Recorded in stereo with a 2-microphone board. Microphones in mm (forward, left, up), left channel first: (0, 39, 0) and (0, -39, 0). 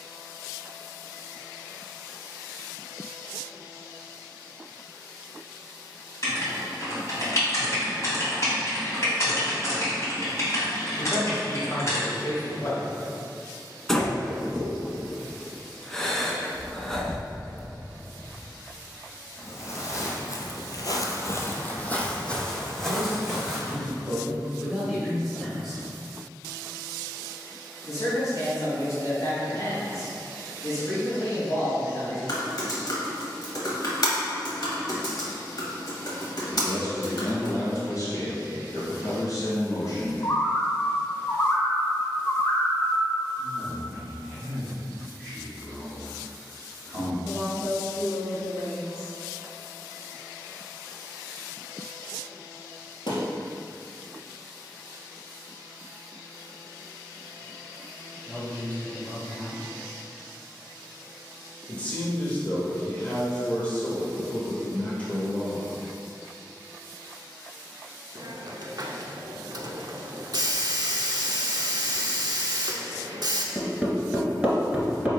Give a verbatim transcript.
The circumstance on which the fact depends is frequently involved in other Unless we can allow to escape, their propellers set in motion. Along those fluid waves. It seemed as though he had for a soul the book of natural law.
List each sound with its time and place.
6.2 s writing: 45° left (ahead or behind), 2.0 m
11.0 s a man speaking: 40° left (ahead or behind), 1.1 m
13.9 s breathing: 5° left (ahead or behind), 0.7 m
19.4 s footsteps: 35° left (ahead or behind), 1.0 m; by 23.8 s centre (ahead or behind), 1.6 m
22.8 s a man speaking: 5° right (ahead or behind), 1.9 m
27.9 s a man speaking: 45° left (ahead or behind), 1.9 m
32.3 s typing on a keyboard: 60° left (ahead or behind), 1.2 m
36.5 s a man speaking: 55° left (ahead or behind), 1.8 m
40.2 s a bird: 40° left (ahead or behind), 0.6 m
43.4 s a man speaking: 25° left (ahead or behind), 2.0 m
47.2 s a woman speaking: 40° left (ahead or behind), 1.1 m
53.1 s a thud: 80° left, 1.7 m
58.2 s a man speaking: 15° left (ahead or behind), 1.3 m
61.7 s a man speaking: 20° left (ahead or behind), 1.0 m
68.2 s a hiss: 60° right (ahead or behind), 0.5 m
73.5 s hammering: 15° right (ahead or behind), 1.3 m